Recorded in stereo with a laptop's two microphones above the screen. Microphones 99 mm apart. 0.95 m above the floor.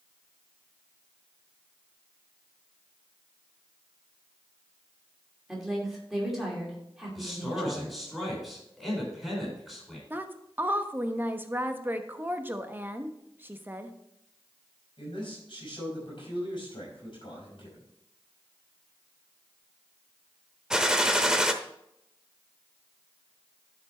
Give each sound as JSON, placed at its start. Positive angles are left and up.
{"t": 5.5, "sound": "a woman speaking", "side_deg": 0, "distance_m": 2.5}
{"t": 7.2, "sound": "a man speaking", "side_deg": 5, "distance_m": 4.0}
{"t": 10.1, "sound": "a woman speaking", "side_deg": -20, "distance_m": 1.0}
{"t": 15.0, "sound": "a man speaking", "side_deg": 60, "distance_m": 5.0}
{"t": 20.7, "sound": "a gunshot", "side_deg": -5, "distance_m": 0.9}